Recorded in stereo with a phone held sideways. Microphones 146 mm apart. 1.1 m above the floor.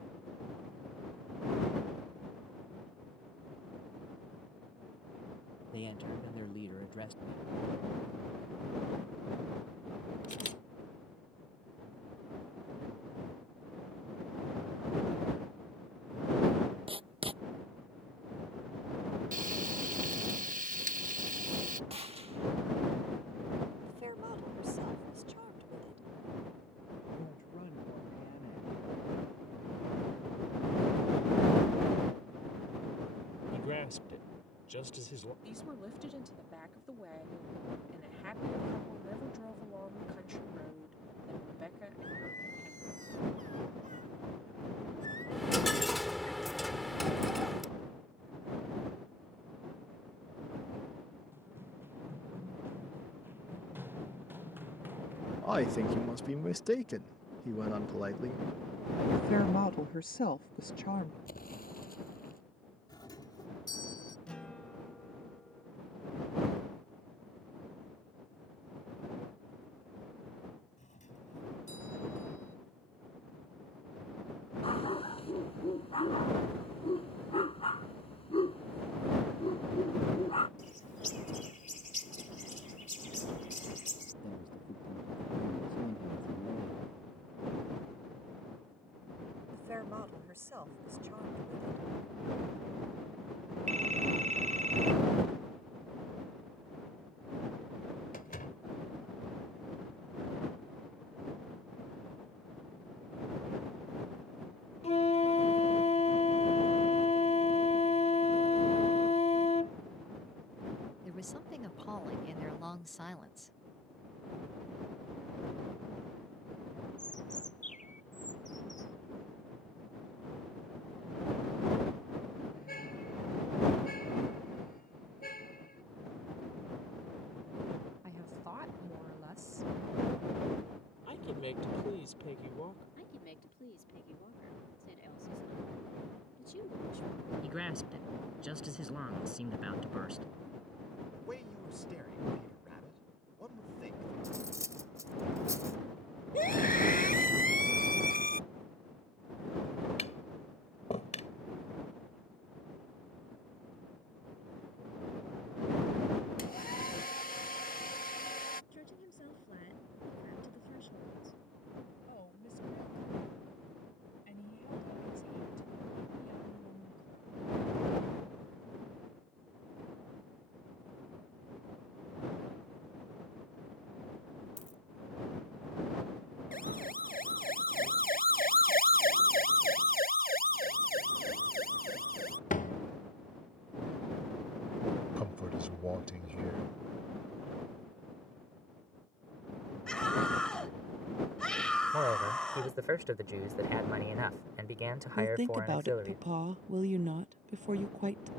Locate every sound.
5.7 s a man speaking: 35° left (ahead or behind)
10.2 s a camera shutter: 60° left (ahead or behind)
16.9 s writing: 40° right (ahead or behind)
19.3 s frying: 65° right (ahead or behind)
21.9 s a gunshot: 40° right (ahead or behind)
23.9 s a woman speaking: 45° right (ahead or behind)
27.2 s a woman speaking: 65° left (ahead or behind)
33.5 s a man speaking: 60° left (ahead or behind)
35.4 s a woman speaking: 5° right (ahead or behind)
42.0 s singing: 60° right (ahead or behind)
45.3 s a dropped coin: centre (ahead or behind)
51.3 s running footsteps: 15° right (ahead or behind)
55.4 s a man speaking: centre (ahead or behind)
59.1 s a woman speaking: 80° left
61.2 s an explosion: 80° left
62.9 s a doorbell: 25° left (ahead or behind)
64.3 s a guitar: 5° left (ahead or behind)
70.8 s a doorbell: 55° left (ahead or behind)
74.6 s a dog barking: 40° left (ahead or behind)
80.6 s a bird: 55° left (ahead or behind)
84.2 s a man speaking: 60° left (ahead or behind)
89.5 s a woman speaking: 15° right (ahead or behind)
93.7 s a phone ringing: 50° right (ahead or behind)
98.1 s a door slam: 75° left (ahead or behind)
104.8 s a flute: 45° left (ahead or behind)
111.0 s a woman speaking: centre (ahead or behind)
117.0 s a bird: 55° left (ahead or behind)
122.5 s a car horn: 80° left
128.0 s a woman speaking: 20° right (ahead or behind)
131.1 s a woman speaking: 45° left (ahead or behind)
133.0 s a woman speaking: 80° left
137.4 s a man speaking: 5° right (ahead or behind)
141.2 s a man speaking: 5° right (ahead or behind)
144.2 s cutlery clinking: 20° right (ahead or behind)
146.3 s a scream: 70° left (ahead or behind)
150.0 s tapping: 50° left (ahead or behind)
156.4 s a hair dryer: 75° left (ahead or behind)
158.7 s a woman speaking: 60° left (ahead or behind)
162.1 s a woman speaking: 75° left (ahead or behind)
174.6 s a dropped coin: 50° right (ahead or behind)
176.5 s a siren: 75° left (ahead or behind); by 182.4 s 90° left
182.5 s a door slam: 60° left (ahead or behind)
185.2 s a man speaking: 10° right (ahead or behind)
189.9 s a scream: 5° left (ahead or behind)
191.9 s a man speaking: 20° right (ahead or behind)
195.2 s a woman speaking: 55° right (ahead or behind)